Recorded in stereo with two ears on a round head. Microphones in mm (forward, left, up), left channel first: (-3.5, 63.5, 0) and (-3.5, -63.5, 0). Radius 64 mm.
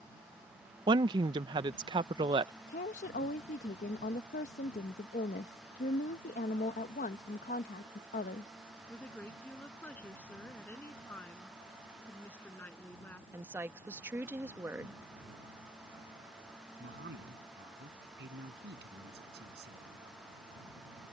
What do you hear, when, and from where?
0.9 s a woman speaking: 30° right (ahead or behind)
2.7 s a woman speaking: 60° left (ahead or behind)
8.9 s a woman speaking: 15° left (ahead or behind)
13.3 s a woman speaking: 15° right (ahead or behind)
16.8 s a man speaking: 85° right